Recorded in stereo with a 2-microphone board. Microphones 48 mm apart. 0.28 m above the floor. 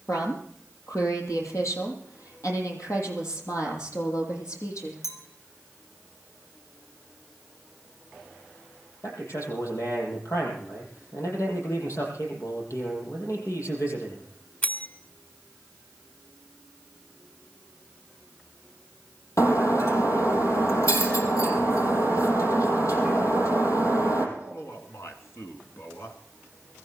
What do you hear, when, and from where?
0.1 s a woman speaking: 80° left, 5.5 m
5.0 s a clink: 80° left, 4 m
9.0 s a man speaking: 75° left (ahead or behind), 8 m
14.6 s a bell: 30° left (ahead or behind), 1.7 m
19.4 s breaking glass: 80° left, 5 m
24.4 s a man speaking: 65° left (ahead or behind), 3.5 m